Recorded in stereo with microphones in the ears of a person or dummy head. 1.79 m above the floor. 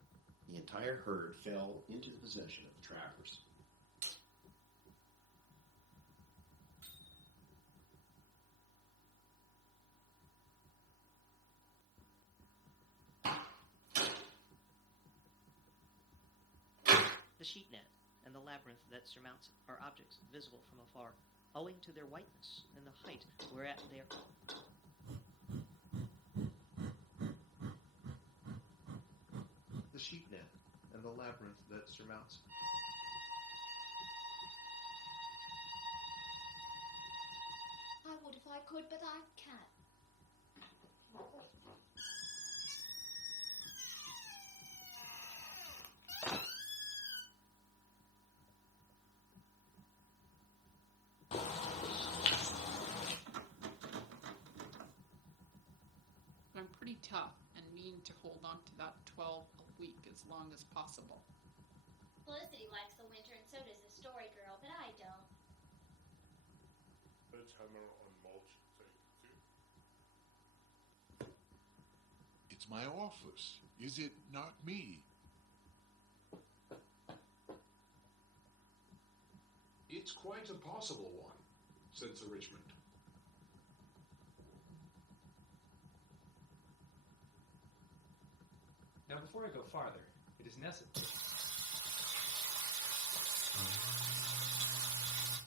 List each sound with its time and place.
0.5 s a man speaking: 60° right (ahead or behind), 1.1 m; by 3.4 s 25° right (ahead or behind), 3.5 m
4.0 s a snare drum: 50° right (ahead or behind), 2 m
6.8 s a microwave: 20° right (ahead or behind), 1.7 m
13.2 s a door slam: 40° right (ahead or behind), 3 m
17.4 s a man speaking: 5° left (ahead or behind), 0.5 m
23.0 s a thud: 10° left (ahead or behind), 2.0 m
25.0 s breathing: 55° right (ahead or behind), 0.5 m
29.9 s a man speaking: 50° left (ahead or behind), 0.7 m
32.5 s a violin: 10° right (ahead or behind), 3.5 m
38.0 s a woman speaking: 50° left (ahead or behind), 1.5 m
40.6 s a squeak: 20° left (ahead or behind), 1.3 m
46.2 s a gunshot: centre (ahead or behind), 0.6 m
51.3 s a bird: 40° left (ahead or behind), 0.9 m
53.3 s a rattle: 65° right (ahead or behind), 0.6 m
56.5 s a woman speaking: 60° right (ahead or behind), 0.8 m
62.3 s a woman speaking: 5° right (ahead or behind), 3 m
67.3 s hammering: 45° right (ahead or behind), 0.8 m
72.5 s a man speaking: 35° right (ahead or behind), 0.6 m
76.3 s footsteps: 25° left (ahead or behind), 3.5 m; by 77.6 s 20° left (ahead or behind), 2.5 m
79.9 s a man speaking: 5° left (ahead or behind), 1.6 m
84.4 s a splash: 55° right (ahead or behind), 0.9 m
89.1 s a man speaking: 55° left (ahead or behind), 2.0 m
90.9 s singing: 30° right (ahead or behind), 2 m